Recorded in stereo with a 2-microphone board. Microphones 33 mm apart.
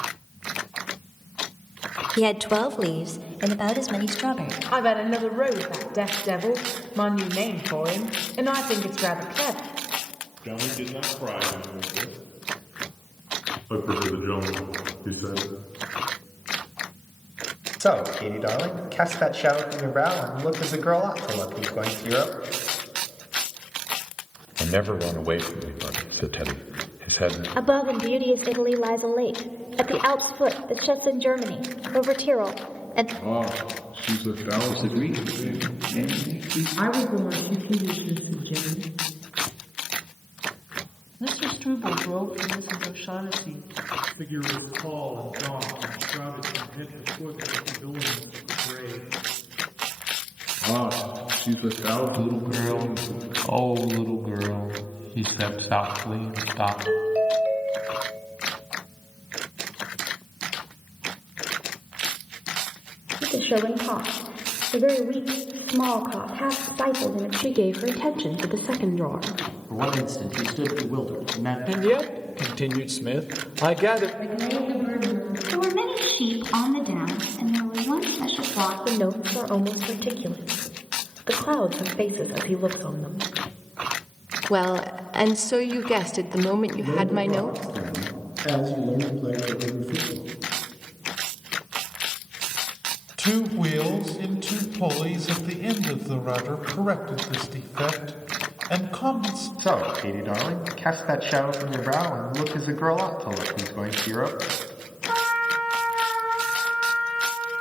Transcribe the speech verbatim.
He had twelve leaves and about as many strawberries. I've had another rose, that death devil, my new name for him, and I think it's rather clever. Johnny did not cry when he was this. I prefer the jungle, he said. So, Katie darling, cast that shadow from your brow and look as a girl ought to look who's going to Europe. And never run away from me, brother, said Teddy. His head... Above in beauteous Italy lies a lake, at the Alps' foot that shuts in Germany, over Tyrol, and... Oh, she's looked out. It's a Greek. I was the one who introduced to Germany. Mister Struble drove from Missus O'Shaughnessy. The figure was tall and gaunt and shrouded from head to foot with the billowings of the grave. Ah, she's without little girl. Oh, little girl, he said softly and stopped. Missus Sherwin coughed, a very weak, small cough, half stifled in it. She gave her attention to the second drawer. For one instant, he stood bewildered, and that... And yet, continued Smith, I gather... There were many sheep on the downs, and there was one special spot. The notes are almost articulate. The clouds have faces as he looks on them. Well, and so you guessed it the moment you had my note? As you learned to play rhythm football. Two wheels and two pulleys at the end of the rudder corrected this defect, and comments... So, Katie darling, cast that shadow from your brow and look as a girl ought to look who's going to Europe.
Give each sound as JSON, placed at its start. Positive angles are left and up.
{"t": 2.2, "sound": "a woman speaking", "side_deg": -10, "distance_m": 0.8}
{"t": 4.7, "sound": "a woman speaking", "side_deg": 25, "distance_m": 1.3}
{"t": 10.4, "sound": "a man speaking", "side_deg": -40, "distance_m": 7.0}
{"t": 13.7, "sound": "a man speaking", "side_deg": 75, "distance_m": 5.5}
{"t": 17.8, "sound": "a man speaking", "side_deg": -10, "distance_m": 2.5}
{"t": 24.6, "sound": "a man speaking", "side_deg": -45, "distance_m": 1.5}
{"t": 27.6, "sound": "a woman speaking", "side_deg": -40, "distance_m": 1.1}
{"t": 33.1, "sound": "a man speaking", "side_deg": 45, "distance_m": 4.0}
{"t": 34.6, "sound": "a man speaking", "side_deg": -35, "distance_m": 5.5}
{"t": 36.8, "sound": "a woman speaking", "side_deg": 50, "distance_m": 4.5}
{"t": 41.2, "sound": "a woman speaking", "side_deg": 30, "distance_m": 1.9}
{"t": 44.0, "sound": "a man speaking", "side_deg": -80, "distance_m": 5.5}
{"t": 50.6, "sound": "a man speaking", "side_deg": -55, "distance_m": 4.0}
{"t": 52.1, "sound": "a man speaking", "side_deg": 45, "distance_m": 2.0}
{"t": 56.9, "sound": "a doorbell", "side_deg": -40, "distance_m": 2.5}
{"t": 63.2, "sound": "a woman speaking", "side_deg": -45, "distance_m": 1.2}
{"t": 67.4, "sound": "a woman speaking", "side_deg": 35, "distance_m": 1.2}
{"t": 69.7, "sound": "a man speaking", "side_deg": 20, "distance_m": 3.5}
{"t": 71.7, "sound": "a man speaking", "side_deg": -5, "distance_m": 1.3}
{"t": 74.2, "sound": "a woman speaking", "side_deg": 40, "distance_m": 7.5}
{"t": 75.5, "sound": "a woman speaking", "side_deg": 40, "distance_m": 3.5}
{"t": 78.8, "sound": "a woman speaking", "side_deg": 40, "distance_m": 1.8}
{"t": 84.5, "sound": "a woman speaking", "side_deg": -20, "distance_m": 0.9}
{"t": 86.8, "sound": "a man speaking", "side_deg": -15, "distance_m": 5.0}
{"t": 93.2, "sound": "a man speaking", "side_deg": 0, "distance_m": 2.5}
{"t": 99.6, "sound": "a man speaking", "side_deg": 30, "distance_m": 2.5}
{"t": 105.1, "sound": "a trumpet", "side_deg": -15, "distance_m": 7.5}